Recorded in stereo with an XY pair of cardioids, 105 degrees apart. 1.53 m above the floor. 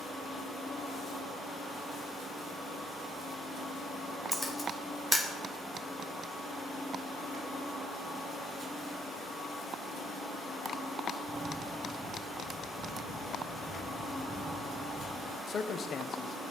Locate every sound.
4.3 s a camera shutter: straight ahead, 1.1 m
11.2 s a camera shutter: 25° right, 0.8 m
15.5 s a man speaking: 50° left, 0.7 m